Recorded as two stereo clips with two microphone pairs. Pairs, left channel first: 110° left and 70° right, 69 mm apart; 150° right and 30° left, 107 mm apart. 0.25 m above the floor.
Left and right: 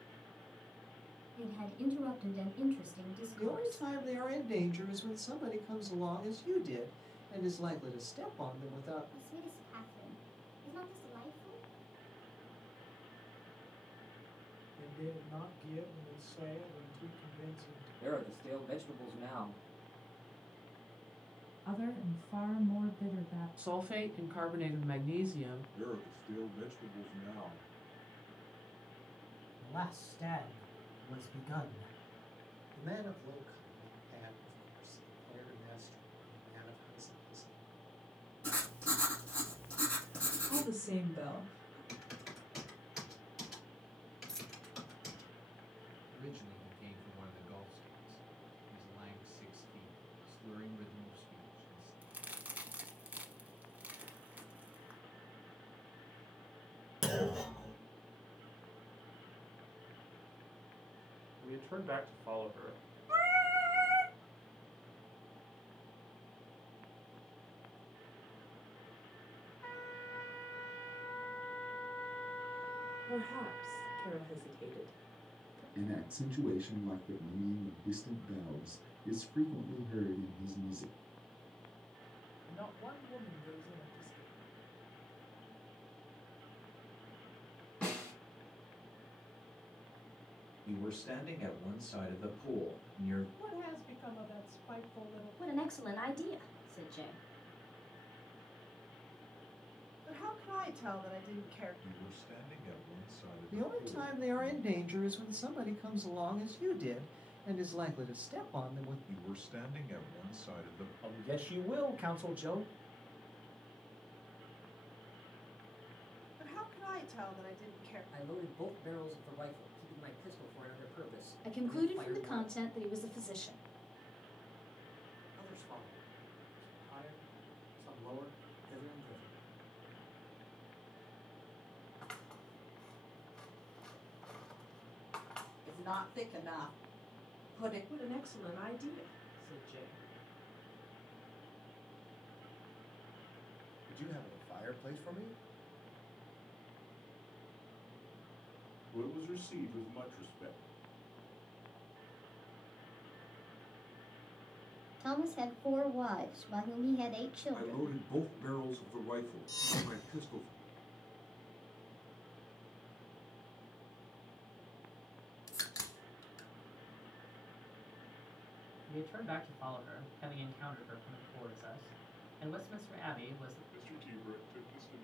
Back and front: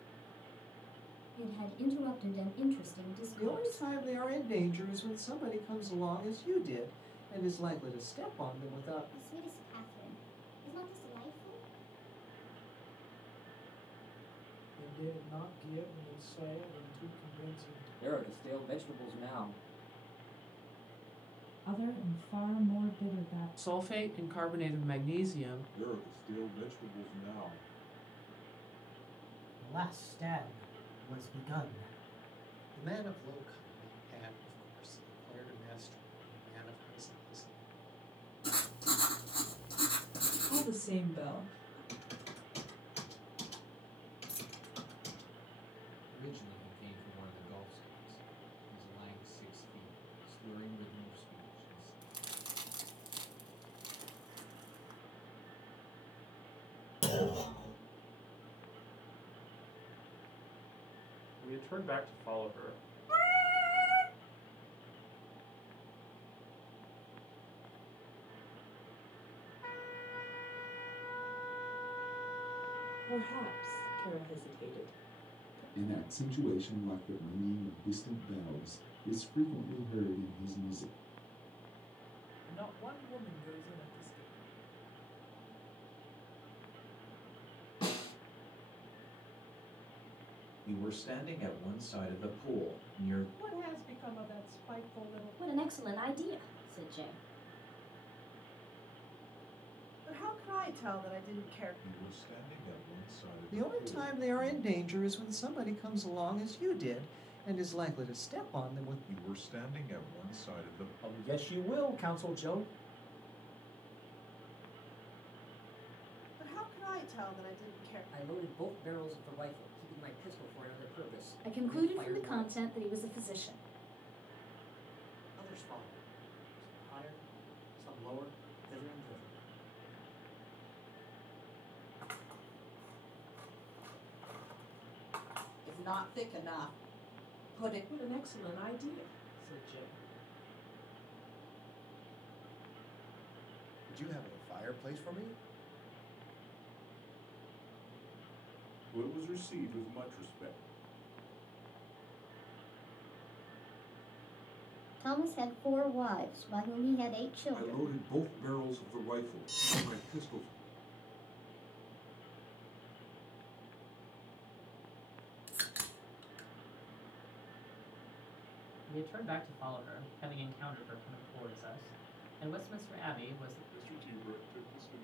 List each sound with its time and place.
1.4 s a woman speaking: 140° right, 3 m
3.4 s a man speaking: 165° right, 1.6 m
9.1 s a woman speaking: 135° right, 2.5 m
14.8 s a man speaking: 170° right, 2.5 m
18.0 s a man speaking: 165° right, 1.9 m
21.6 s a woman speaking: 165° right, 4 m
23.6 s a woman speaking: 60° right, 1.0 m
25.7 s a man speaking: 145° right, 3 m
29.6 s a man speaking: 75° left, 1.5 m
32.8 s a man speaking: 60° right, 1.5 m
38.4 s writing: straight behind, 3.5 m
40.5 s a woman speaking: 140° right, 2.5 m
41.9 s typing on a keyboard: 160° right, 3.5 m
44.3 s a dropped coin: 170° right, 1.4 m
46.1 s a man speaking: 145° right, 3.5 m
52.0 s a crack: 5° right, 0.9 m
57.0 s a clunk: 155° right, 1.0 m
61.4 s a man speaking: 100° right, 1.6 m
63.1 s singing: 100° right, 1.2 m
69.6 s a trumpet: 165° left, 1.6 m
73.1 s a woman speaking: 165° right, 3.5 m
75.8 s a man speaking: 145° right, 3 m
82.5 s a woman speaking: 165° left, 1.1 m
87.8 s a snare drum: 175° right, 2.5 m
90.7 s a man speaking: 175° right, 1.7 m
93.4 s a woman speaking: 160° left, 1.9 m
95.4 s a woman speaking: 35° left, 1.4 m
100.1 s a woman speaking: 20° right, 1.1 m
101.8 s a man speaking: 170° right, 2.5 m
103.5 s a man speaking: 50° right, 1.0 m
109.1 s a man speaking: 30° right, 1.0 m
111.0 s a man speaking: 115° right, 1.3 m
116.4 s a woman speaking: 175° right, 1.3 m
118.1 s a man speaking: 160° left, 2 m
121.4 s a woman speaking: 55° left, 1.2 m
125.4 s a man speaking: 45° right, 1.7 m
132.0 s scissors: 50° left, 0.9 m
135.7 s a woman speaking: 135° right, 1.8 m
137.9 s a woman speaking: straight behind, 3 m
143.9 s a man speaking: 120° left, 1.0 m
148.9 s a man speaking: 70° left, 1.3 m
155.0 s a woman speaking: 120° right, 1.0 m
157.5 s a man speaking: 165° left, 2 m
159.5 s a thud: 120° left, 0.6 m
165.5 s a crack: 100° left, 1.0 m
168.9 s a man speaking: 10° right, 1.3 m
173.7 s a man speaking: 175° right, 1.9 m